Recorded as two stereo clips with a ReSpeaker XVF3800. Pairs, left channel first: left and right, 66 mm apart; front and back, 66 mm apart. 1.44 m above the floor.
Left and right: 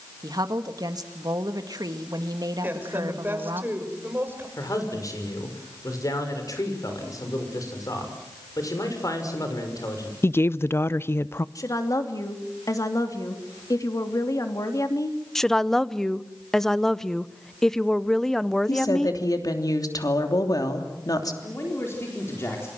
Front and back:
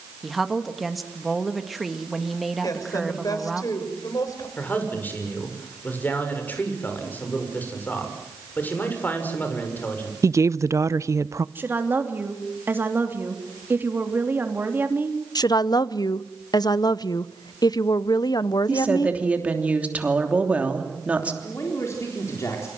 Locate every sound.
0.2 s a woman speaking: 90° right, 1.6 m
2.6 s a woman speaking: 30° right, 5 m
4.6 s a man speaking: 65° left, 6.5 m
10.2 s a woman speaking: 140° left, 0.5 m
11.6 s a woman speaking: 120° left, 3 m
15.3 s a woman speaking: 5° left, 0.8 m
18.7 s a woman speaking: 110° left, 3 m
21.4 s a man speaking: 45° left, 4 m